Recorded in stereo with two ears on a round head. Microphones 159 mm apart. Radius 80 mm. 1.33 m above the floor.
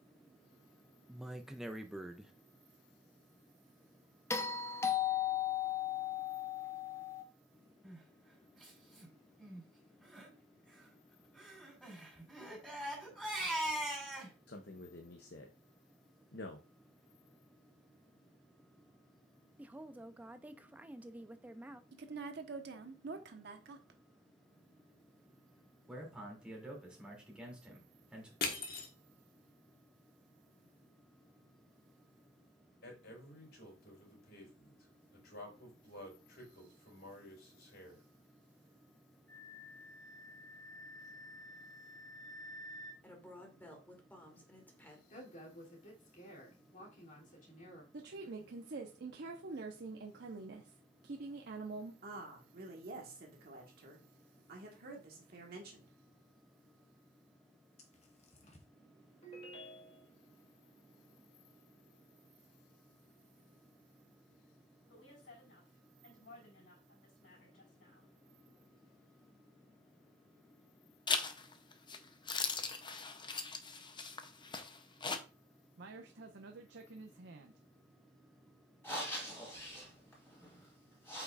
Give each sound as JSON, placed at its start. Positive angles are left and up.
{"t": 1.1, "sound": "a man speaking", "side_deg": 0, "distance_m": 0.5}
{"t": 4.3, "sound": "a doorbell", "side_deg": 15, "distance_m": 0.6}
{"t": 7.8, "sound": "crying", "side_deg": 0, "distance_m": 4.5}
{"t": 14.5, "sound": "a man speaking", "side_deg": 60, "distance_m": 0.8}
{"t": 19.6, "sound": "a woman speaking", "side_deg": -10, "distance_m": 0.5}
{"t": 21.9, "sound": "a woman speaking", "side_deg": -65, "distance_m": 1.2}
{"t": 25.9, "sound": "a man speaking", "side_deg": -5, "distance_m": 3.0}
{"t": 28.4, "sound": "crushing", "side_deg": 55, "distance_m": 1.4}
{"t": 32.8, "sound": "a man speaking", "side_deg": 70, "distance_m": 4.5}
{"t": 39.3, "sound": "a flute", "side_deg": 10, "distance_m": 1.8}
{"t": 43.0, "sound": "a woman speaking", "side_deg": 10, "distance_m": 2.0}
{"t": 45.1, "sound": "a woman speaking", "side_deg": 45, "distance_m": 3.0}
{"t": 47.9, "sound": "a woman speaking", "side_deg": -65, "distance_m": 0.9}
{"t": 52.0, "sound": "a woman speaking", "side_deg": -55, "distance_m": 1.6}
{"t": 57.8, "sound": "tearing paper", "side_deg": 40, "distance_m": 1.3}
{"t": 59.2, "sound": "a ringtone", "side_deg": 35, "distance_m": 1.7}
{"t": 64.9, "sound": "a woman speaking", "side_deg": 75, "distance_m": 4.5}
{"t": 71.1, "sound": "a zipper", "side_deg": 25, "distance_m": 0.7}
{"t": 75.8, "sound": "a man speaking", "side_deg": -70, "distance_m": 0.7}
{"t": 78.8, "sound": "breathing", "side_deg": 15, "distance_m": 4.0}